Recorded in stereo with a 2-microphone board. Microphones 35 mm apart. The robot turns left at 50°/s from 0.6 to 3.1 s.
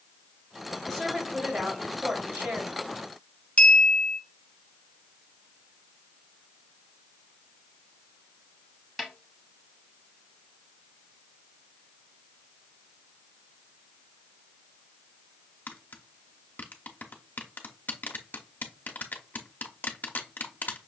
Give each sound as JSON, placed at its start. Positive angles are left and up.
{"t": 0.8, "sound": "a woman speaking", "azimuth_deg": 10, "distance_m": 1.5}
{"t": 3.6, "sound": "a clink", "side_deg": 35, "distance_m": 0.6}
{"t": 9.0, "sound": "a snare drum", "side_deg": -5, "distance_m": 1.2}
{"t": 15.7, "sound": "tapping", "side_deg": 60, "distance_m": 0.6}